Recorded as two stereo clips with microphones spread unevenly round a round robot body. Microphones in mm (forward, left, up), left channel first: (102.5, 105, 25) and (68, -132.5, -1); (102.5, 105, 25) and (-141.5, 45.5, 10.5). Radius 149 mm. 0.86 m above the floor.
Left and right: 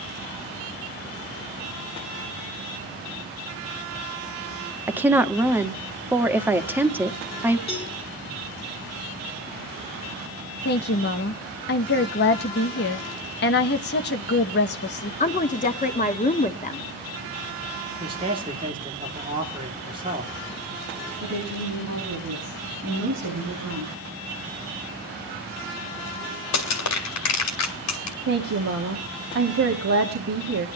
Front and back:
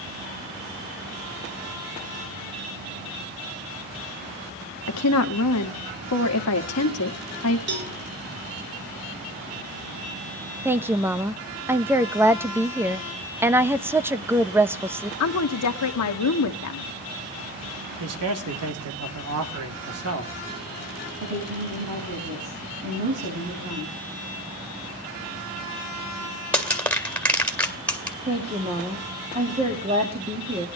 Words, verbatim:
I cannot run, for if I attempt it, I... Thank you, Mama. I'm very glad to be here, and I had such a good, restful sleep. I'm going to decorate my room with them. You scarcely tasted what they're offering yourself. But they came in all of this, and most of them are gone. Thank you, Mama. I'm very glad to be here.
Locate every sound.
4.9 s a woman speaking: 20° right, 1.5 m
7.7 s a cowbell: 150° left, 3.5 m
10.7 s a woman speaking: 120° left, 0.8 m
15.2 s a woman speaking: 25° left, 1.6 m
18.0 s a man speaking: 170° right, 2.5 m
21.2 s a woman speaking: 150° right, 5 m
26.5 s crushing: 100° left, 2 m
28.3 s a woman speaking: 100° right, 1.9 m